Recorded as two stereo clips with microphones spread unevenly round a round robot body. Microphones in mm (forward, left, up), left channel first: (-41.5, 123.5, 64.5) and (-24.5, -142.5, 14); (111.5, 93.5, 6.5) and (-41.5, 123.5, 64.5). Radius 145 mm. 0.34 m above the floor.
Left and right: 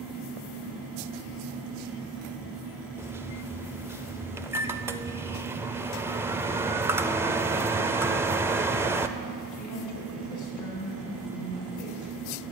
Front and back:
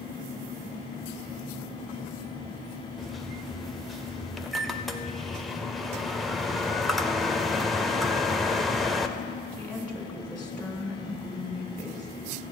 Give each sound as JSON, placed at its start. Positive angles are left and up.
{"t": 3.0, "sound": "a microwave", "azimuth_deg": -45, "distance_m": 0.6}
{"t": 9.5, "sound": "a woman speaking", "azimuth_deg": 65, "distance_m": 3.5}